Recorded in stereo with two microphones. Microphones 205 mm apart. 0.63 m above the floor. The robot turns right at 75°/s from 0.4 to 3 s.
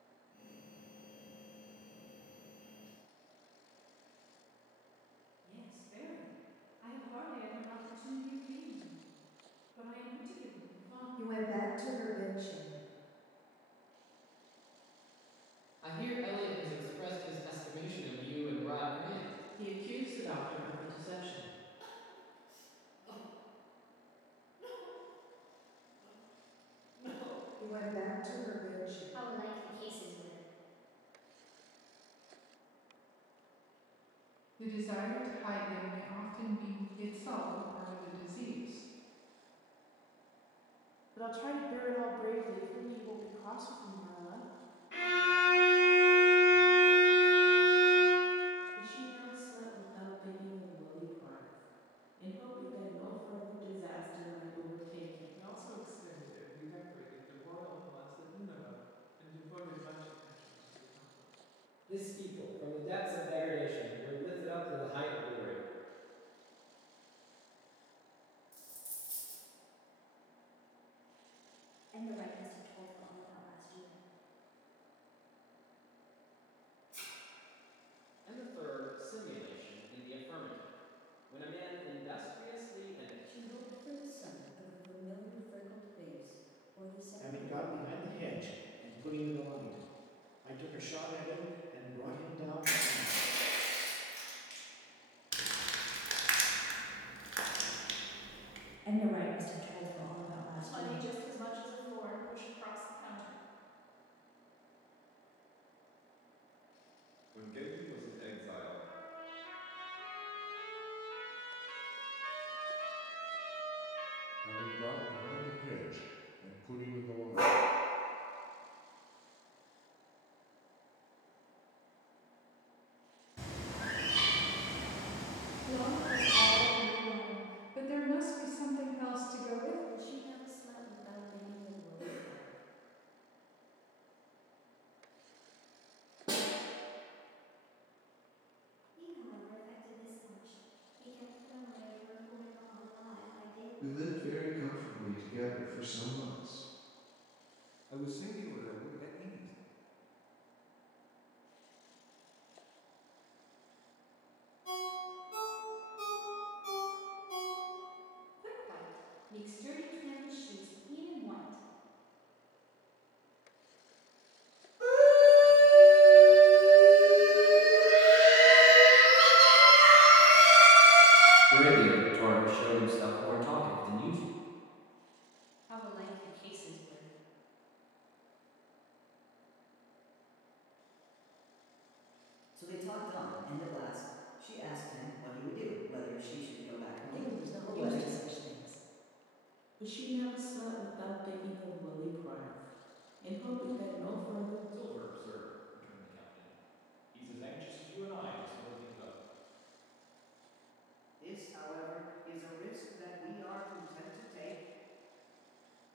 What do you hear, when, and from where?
5.4 s a woman speaking: 45° right (ahead or behind), 1.0 m
11.2 s a woman speaking: 45° left (ahead or behind), 1.5 m
15.8 s a man speaking: 20° left (ahead or behind), 1.2 m
19.6 s a woman speaking: 45° right (ahead or behind), 1.0 m
21.8 s crying: 35° left (ahead or behind), 1.2 m
27.6 s a woman speaking: 30° left (ahead or behind), 1.3 m
29.1 s a woman speaking: 10° left (ahead or behind), 1.3 m
34.6 s a woman speaking: 25° left (ahead or behind), 1.3 m
41.2 s a woman speaking: 20° left (ahead or behind), 0.6 m
44.9 s a violin: 65° left (ahead or behind), 0.6 m
48.8 s a woman speaking: 20° right (ahead or behind), 1.0 m
55.4 s a woman speaking: 25° left (ahead or behind), 1.1 m
61.9 s a man speaking: 30° right (ahead or behind), 1.9 m
68.5 s a dropped coin: 50° left (ahead or behind), 1.8 m
71.9 s a woman speaking: 55° left (ahead or behind), 1.3 m
76.9 s a thud: 65° right (ahead or behind), 2.0 m
78.3 s a man speaking: 15° left (ahead or behind), 1.1 m
83.3 s a woman speaking: 10° left (ahead or behind), 0.9 m
87.2 s a man speaking: 50° right (ahead or behind), 1.1 m
92.6 s crushing: 55° right (ahead or behind), 1.2 m
95.3 s crumpling: 75° right (ahead or behind), 0.5 m
98.8 s a woman speaking: 25° right (ahead or behind), 1.0 m
100.6 s a woman speaking: 15° left (ahead or behind), 1.3 m
107.3 s a man speaking: 55° right (ahead or behind), 1.7 m
108.8 s a trumpet: 30° right (ahead or behind), 1.5 m
114.4 s a man speaking: 15° left (ahead or behind), 0.7 m
117.3 s a dog barking: 85° left, 1.4 m
123.4 s a bird: 15° left (ahead or behind), 1.0 m
125.7 s a woman speaking: 40° left (ahead or behind), 0.9 m
129.9 s a woman speaking: 15° left (ahead or behind), 0.7 m
132.0 s a cough: 25° left (ahead or behind), 0.8 m
136.3 s a snare drum: 20° right (ahead or behind), 0.7 m
139.0 s a woman speaking: 30° right (ahead or behind), 2.0 m
143.8 s a man speaking: 50° right (ahead or behind), 1.9 m
147.9 s a man speaking: 30° left (ahead or behind), 0.6 m
154.7 s a ringtone: 75° left (ahead or behind), 1.0 m
158.4 s a woman speaking: 30° right (ahead or behind), 0.7 m
164.8 s a scream: 65° right (ahead or behind), 1.4 m
171.5 s a man speaking: 20° right (ahead or behind), 1.0 m
175.7 s a woman speaking: 50° left (ahead or behind), 0.8 m
182.6 s a man speaking: 35° left (ahead or behind), 0.9 m
187.1 s a woman speaking: 10° right (ahead or behind), 0.8 m
189.8 s a woman speaking: 25° right (ahead or behind), 0.8 m
194.7 s a man speaking: 35° left (ahead or behind), 1.2 m
201.2 s a man speaking: 5° right (ahead or behind), 0.9 m